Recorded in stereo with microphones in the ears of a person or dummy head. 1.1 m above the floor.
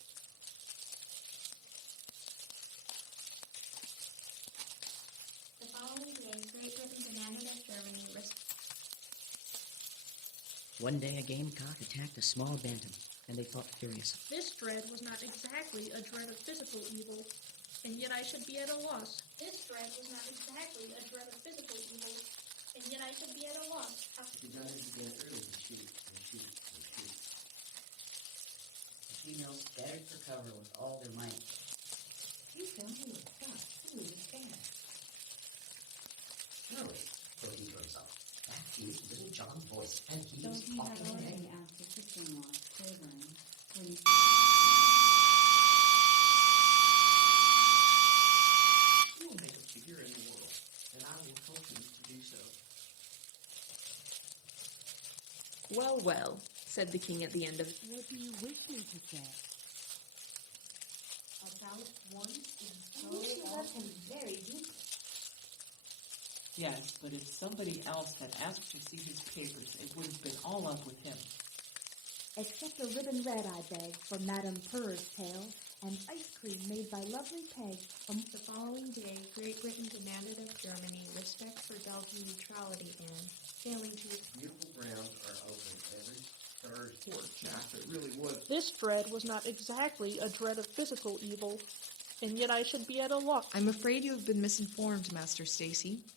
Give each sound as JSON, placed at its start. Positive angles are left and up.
{"t": 5.6, "sound": "a woman speaking", "side_deg": -70, "distance_m": 4.0}
{"t": 8.4, "sound": "keys jangling", "side_deg": 85, "distance_m": 1.0}
{"t": 10.8, "sound": "a man speaking", "side_deg": 50, "distance_m": 0.8}
{"t": 14.3, "sound": "a woman speaking", "side_deg": 50, "distance_m": 0.9}
{"t": 19.4, "sound": "a woman speaking", "side_deg": -45, "distance_m": 5.0}
{"t": 24.3, "sound": "a man speaking", "side_deg": -75, "distance_m": 8.0}
{"t": 29.1, "sound": "a man speaking", "side_deg": -55, "distance_m": 4.0}
{"t": 32.5, "sound": "a woman speaking", "side_deg": -40, "distance_m": 6.5}
{"t": 36.6, "sound": "a man speaking", "side_deg": -85, "distance_m": 7.5}
{"t": 40.4, "sound": "a woman speaking", "side_deg": 40, "distance_m": 2.0}
{"t": 44.1, "sound": "a drill", "side_deg": -85, "distance_m": 1.9}
{"t": 49.1, "sound": "a woman speaking", "side_deg": -50, "distance_m": 6.5}
{"t": 55.7, "sound": "a woman speaking", "side_deg": 50, "distance_m": 0.7}
{"t": 57.8, "sound": "a woman speaking", "side_deg": -10, "distance_m": 0.5}
{"t": 61.4, "sound": "a woman speaking", "side_deg": 50, "distance_m": 2.5}
{"t": 62.9, "sound": "a woman speaking", "side_deg": -20, "distance_m": 5.0}
{"t": 66.6, "sound": "a woman speaking", "side_deg": 30, "distance_m": 1.9}
{"t": 72.4, "sound": "a woman speaking", "side_deg": 15, "distance_m": 1.0}
{"t": 78.3, "sound": "a woman speaking", "side_deg": 55, "distance_m": 1.5}
{"t": 84.3, "sound": "a man speaking", "side_deg": -75, "distance_m": 8.0}
{"t": 87.1, "sound": "a woman speaking", "side_deg": -65, "distance_m": 1.5}
{"t": 88.5, "sound": "a woman speaking", "side_deg": -25, "distance_m": 0.5}
{"t": 93.5, "sound": "a woman speaking", "side_deg": 60, "distance_m": 0.7}